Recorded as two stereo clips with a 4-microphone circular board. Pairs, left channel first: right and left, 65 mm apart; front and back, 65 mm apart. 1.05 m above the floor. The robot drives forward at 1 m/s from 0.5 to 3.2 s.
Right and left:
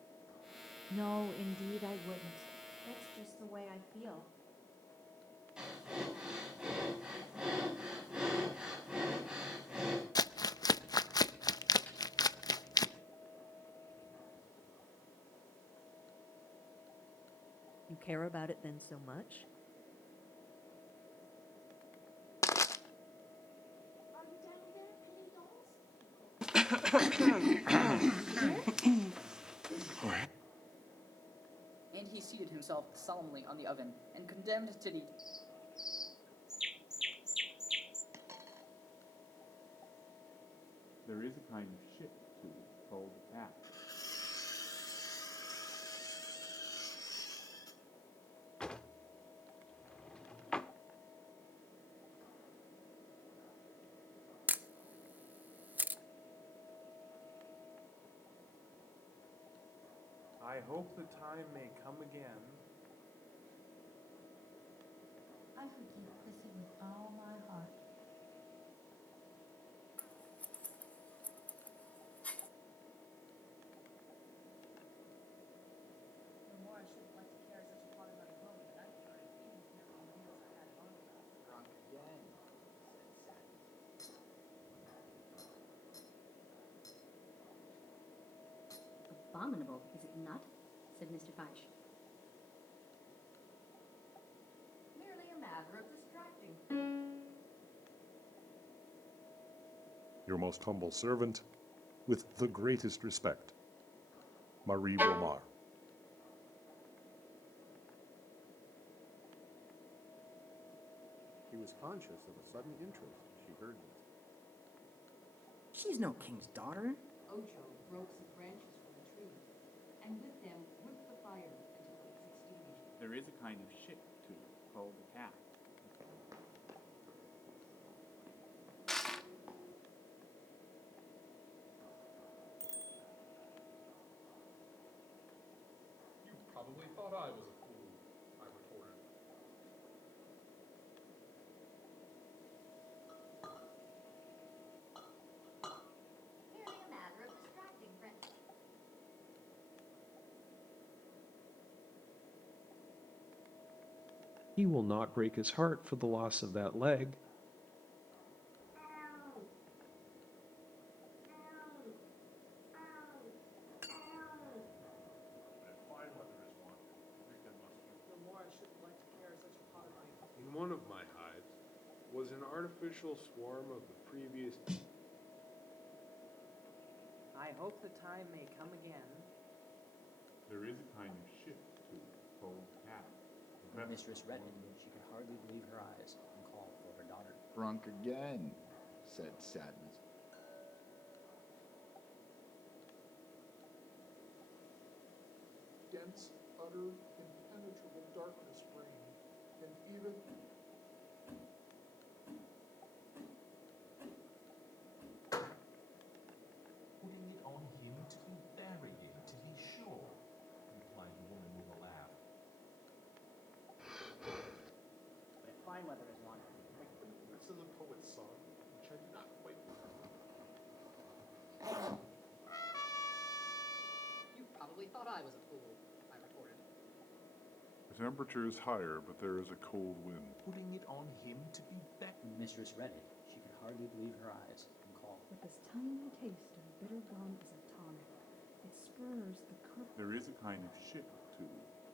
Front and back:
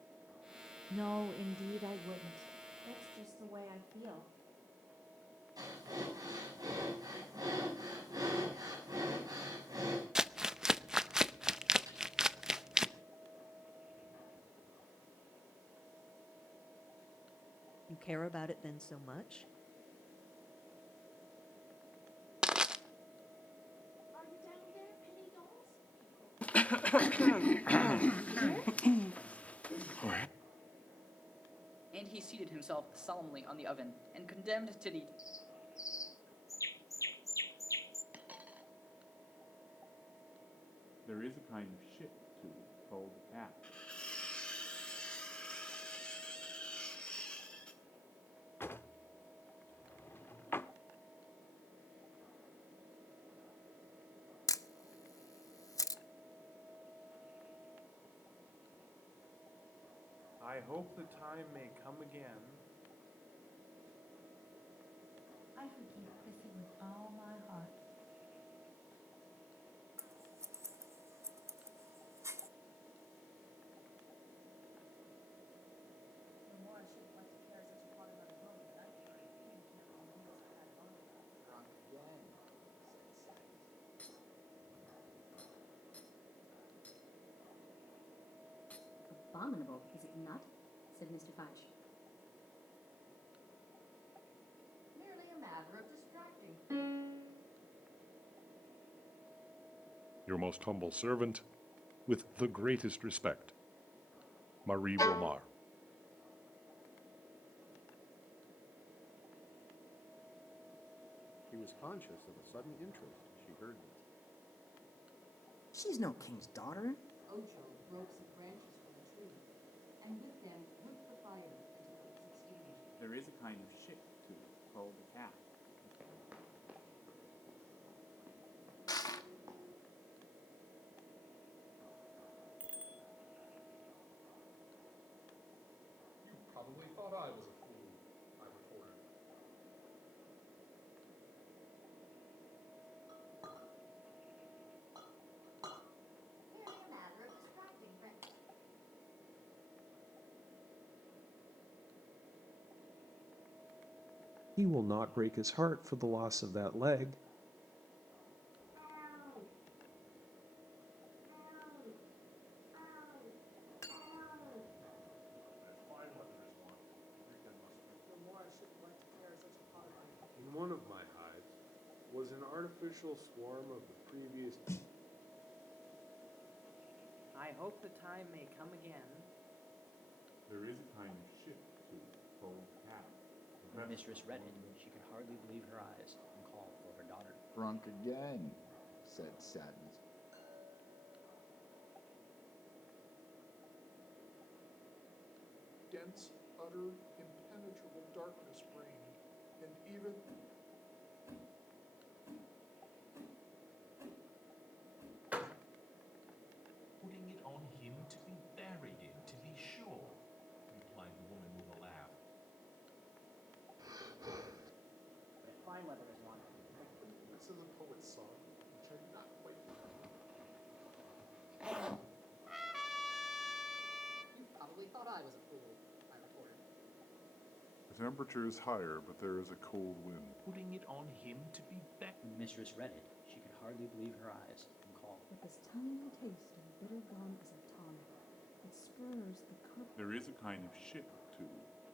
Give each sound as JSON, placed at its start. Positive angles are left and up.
{"t": 0.9, "sound": "a woman speaking", "azimuth_deg": 95, "distance_m": 0.6}
{"t": 5.6, "sound": "breathing", "azimuth_deg": 165, "distance_m": 7.5}
{"t": 10.2, "sound": "crumpling", "azimuth_deg": -100, "distance_m": 0.6}
{"t": 11.9, "sound": "a snare drum", "azimuth_deg": -160, "distance_m": 7.0}
{"t": 17.9, "sound": "a woman speaking", "azimuth_deg": -60, "distance_m": 0.6}
{"t": 22.4, "sound": "crushing", "azimuth_deg": -105, "distance_m": 0.9}
{"t": 24.1, "sound": "a woman speaking", "azimuth_deg": -65, "distance_m": 4.5}
{"t": 26.4, "sound": "throat clearing", "azimuth_deg": 25, "distance_m": 0.5}
{"t": 31.9, "sound": "a man speaking", "azimuth_deg": 105, "distance_m": 1.7}
{"t": 35.2, "sound": "a bird", "azimuth_deg": 10, "distance_m": 0.6}
{"t": 38.1, "sound": "a dropped coin", "azimuth_deg": 120, "distance_m": 1.4}
{"t": 41.1, "sound": "a man speaking", "azimuth_deg": -85, "distance_m": 1.1}
{"t": 43.6, "sound": "cutlery clinking", "azimuth_deg": -75, "distance_m": 3.0}
{"t": 48.6, "sound": "a drawer", "azimuth_deg": -20, "distance_m": 0.8}
{"t": 54.5, "sound": "a camera shutter", "azimuth_deg": 25, "distance_m": 0.5}
{"t": 60.4, "sound": "a man speaking", "azimuth_deg": 125, "distance_m": 2.0}
{"t": 65.5, "sound": "a woman speaking", "azimuth_deg": 115, "distance_m": 6.0}
{"t": 70.0, "sound": "scissors", "azimuth_deg": -155, "distance_m": 0.7}
{"t": 76.5, "sound": "a woman speaking", "azimuth_deg": 165, "distance_m": 6.5}
{"t": 81.5, "sound": "a man speaking", "azimuth_deg": -155, "distance_m": 4.5}
{"t": 84.0, "sound": "a clink", "azimuth_deg": -70, "distance_m": 6.5}
{"t": 89.1, "sound": "a woman speaking", "azimuth_deg": -20, "distance_m": 2.0}
{"t": 95.0, "sound": "a woman speaking", "azimuth_deg": -150, "distance_m": 9.0}
{"t": 96.7, "sound": "a piano", "azimuth_deg": -140, "distance_m": 8.5}
{"t": 100.3, "sound": "a man speaking", "azimuth_deg": 110, "distance_m": 0.6}
{"t": 105.0, "sound": "a violin", "azimuth_deg": 30, "distance_m": 0.8}
{"t": 111.5, "sound": "a man speaking", "azimuth_deg": 55, "distance_m": 1.0}
{"t": 115.7, "sound": "a man speaking", "azimuth_deg": 30, "distance_m": 1.4}
{"t": 117.3, "sound": "a woman speaking", "azimuth_deg": -165, "distance_m": 8.5}
{"t": 123.0, "sound": "a man speaking", "azimuth_deg": -30, "distance_m": 1.9}
{"t": 126.0, "sound": "footsteps", "azimuth_deg": 110, "distance_m": 2.5}
{"t": 128.9, "sound": "crushing", "azimuth_deg": -5, "distance_m": 1.5}
{"t": 132.6, "sound": "a bicycle bell", "azimuth_deg": 115, "distance_m": 2.5}
{"t": 136.2, "sound": "a man speaking", "azimuth_deg": 150, "distance_m": 5.0}
{"t": 143.1, "sound": "a clink", "azimuth_deg": -175, "distance_m": 7.0}
{"t": 146.5, "sound": "a woman speaking", "azimuth_deg": 165, "distance_m": 9.5}
{"t": 148.2, "sound": "a clap", "azimuth_deg": 135, "distance_m": 6.0}
{"t": 154.6, "sound": "a man speaking", "azimuth_deg": 155, "distance_m": 0.5}
{"t": 158.6, "sound": "a cat meowing", "azimuth_deg": 175, "distance_m": 6.5}
{"t": 163.8, "sound": "cutlery clinking", "azimuth_deg": 40, "distance_m": 2.0}
{"t": 165.6, "sound": "a man speaking", "azimuth_deg": -160, "distance_m": 7.0}
{"t": 168.1, "sound": "a woman speaking", "azimuth_deg": 160, "distance_m": 3.0}
{"t": 170.4, "sound": "a man speaking", "azimuth_deg": -165, "distance_m": 2.0}
{"t": 174.7, "sound": "a snare drum", "azimuth_deg": 15, "distance_m": 0.9}
{"t": 177.3, "sound": "a man speaking", "azimuth_deg": 125, "distance_m": 1.8}
{"t": 180.5, "sound": "a man speaking", "azimuth_deg": -160, "distance_m": 3.0}
{"t": 183.7, "sound": "a man speaking", "azimuth_deg": -115, "distance_m": 1.6}
{"t": 187.6, "sound": "a man speaking", "azimuth_deg": -15, "distance_m": 1.1}
{"t": 190.3, "sound": "a chime", "azimuth_deg": -145, "distance_m": 6.5}
{"t": 195.9, "sound": "a woman speaking", "azimuth_deg": 95, "distance_m": 2.5}
{"t": 200.3, "sound": "a whoosh", "azimuth_deg": 140, "distance_m": 9.0}
{"t": 205.3, "sound": "a door slam", "azimuth_deg": -115, "distance_m": 2.5}
{"t": 207.0, "sound": "a man speaking", "azimuth_deg": -85, "distance_m": 6.5}
{"t": 213.8, "sound": "breathing", "azimuth_deg": 170, "distance_m": 1.7}
{"t": 215.4, "sound": "a man speaking", "azimuth_deg": -160, "distance_m": 2.5}
{"t": 217.0, "sound": "a man speaking", "azimuth_deg": 160, "distance_m": 4.0}
{"t": 219.7, "sound": "a zipper", "azimuth_deg": 105, "distance_m": 2.0}
{"t": 222.5, "sound": "a trumpet", "azimuth_deg": -95, "distance_m": 1.9}
{"t": 224.3, "sound": "a man speaking", "azimuth_deg": -165, "distance_m": 3.0}
{"t": 227.9, "sound": "a man speaking", "azimuth_deg": -35, "distance_m": 1.1}
{"t": 230.4, "sound": "a man speaking", "azimuth_deg": -115, "distance_m": 1.0}
{"t": 232.2, "sound": "a man speaking", "azimuth_deg": -70, "distance_m": 1.9}
{"t": 235.3, "sound": "a woman speaking", "azimuth_deg": 20, "distance_m": 1.2}
{"t": 240.0, "sound": "a man speaking", "azimuth_deg": 80, "distance_m": 1.6}